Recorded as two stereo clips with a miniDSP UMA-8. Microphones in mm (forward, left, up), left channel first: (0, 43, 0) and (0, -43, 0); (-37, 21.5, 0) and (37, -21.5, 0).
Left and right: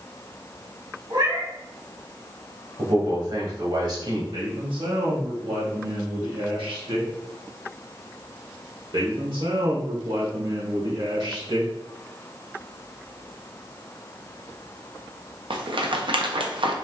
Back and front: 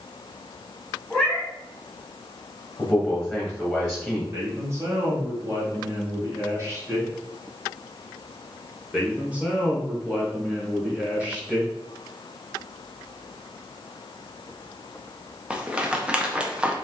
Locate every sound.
1.1 s a cat meowing: 125° right, 1.7 m
2.8 s a man speaking: 115° right, 1.9 m
4.3 s a man speaking: 90° right, 1.8 m
8.9 s a man speaking: 105° right, 2 m
15.5 s a rattle: 110° right, 0.7 m